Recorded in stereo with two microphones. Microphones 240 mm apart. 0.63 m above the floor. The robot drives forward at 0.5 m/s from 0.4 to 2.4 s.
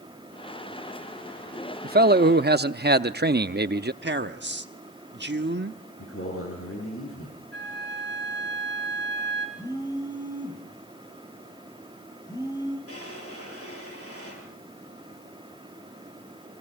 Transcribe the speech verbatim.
A fellow who hasn't had the training, maybe. Just Paris, June. You could all let her in the evening.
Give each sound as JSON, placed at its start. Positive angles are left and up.
{"t": 1.8, "sound": "a man speaking", "side_deg": -40, "distance_m": 0.8}
{"t": 4.0, "sound": "a man speaking", "side_deg": -45, "distance_m": 1.1}
{"t": 6.0, "sound": "a man speaking", "side_deg": 65, "distance_m": 8.0}
{"t": 7.5, "sound": "a flute", "side_deg": 75, "distance_m": 5.5}
{"t": 9.6, "sound": "a phone buzzing", "side_deg": 15, "distance_m": 8.5}
{"t": 12.9, "sound": "a drawer", "side_deg": 70, "distance_m": 8.5}